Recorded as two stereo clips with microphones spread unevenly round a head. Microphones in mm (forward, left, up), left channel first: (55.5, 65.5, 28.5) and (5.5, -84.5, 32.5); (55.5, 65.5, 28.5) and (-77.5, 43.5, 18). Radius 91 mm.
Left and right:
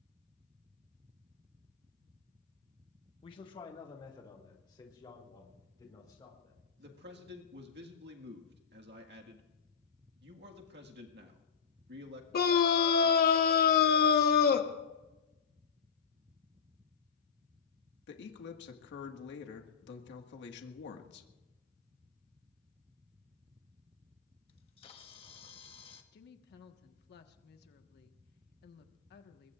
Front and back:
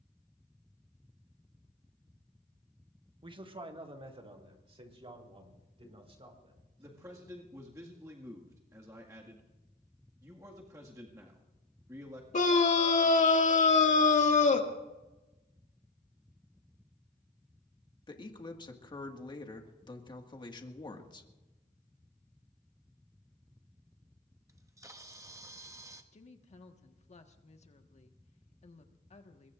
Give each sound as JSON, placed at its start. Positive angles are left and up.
{"t": 3.2, "sound": "a man speaking", "azimuth_deg": 135, "distance_m": 1.4}
{"t": 6.8, "sound": "a man speaking", "azimuth_deg": -100, "distance_m": 1.8}
{"t": 12.3, "sound": "a scream", "azimuth_deg": 45, "distance_m": 2.0}
{"t": 18.1, "sound": "a man speaking", "azimuth_deg": 70, "distance_m": 1.8}
{"t": 24.5, "sound": "a camera shutter", "azimuth_deg": 125, "distance_m": 1.4}
{"t": 26.1, "sound": "a woman speaking", "azimuth_deg": 50, "distance_m": 1.5}